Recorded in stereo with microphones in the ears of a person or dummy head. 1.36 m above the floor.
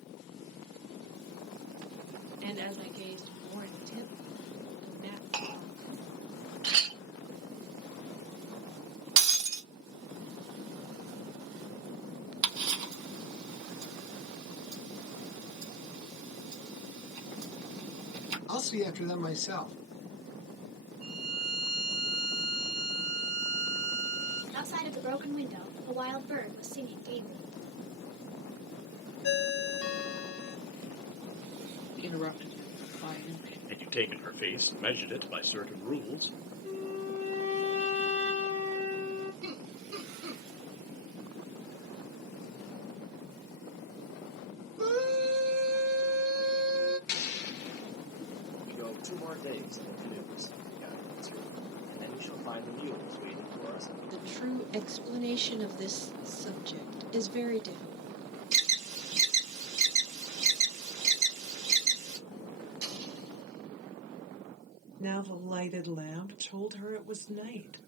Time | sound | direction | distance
2.4 | a woman speaking | 50° right (ahead or behind) | 0.7 m
5.3 | a clink | 40° right (ahead or behind) | 1.0 m
6.6 | a clink | 65° right (ahead or behind) | 0.6 m
9.2 | breaking glass | 60° right (ahead or behind) | 1.5 m
12.4 | ticking | 65° right (ahead or behind) | 1.4 m
18.5 | a man speaking | 65° left (ahead or behind) | 1.3 m
21.0 | a violin | 35° right (ahead or behind) | 1.5 m
24.5 | a woman speaking | 65° right (ahead or behind) | 0.8 m
29.2 | a ringtone | 60° left (ahead or behind) | 1.2 m
32.0 | a woman speaking | 35° left (ahead or behind) | 0.6 m
33.7 | a man speaking | 5° left (ahead or behind) | 0.8 m
36.6 | a flute | 35° right (ahead or behind) | 1.5 m
39.4 | laughter | 60° right (ahead or behind) | 1.4 m
44.8 | a scream | 75° right (ahead or behind) | 1.5 m
47.1 | an explosion | 50° left (ahead or behind) | 0.9 m
48.7 | a man speaking | 20° left (ahead or behind) | 0.9 m
54.1 | a woman speaking | 55° right (ahead or behind) | 0.6 m
58.5 | an alarm | 40° right (ahead or behind) | 1.4 m
62.8 | an explosion | 85° right | 1.7 m
65.0 | a woman speaking | 35° right (ahead or behind) | 0.7 m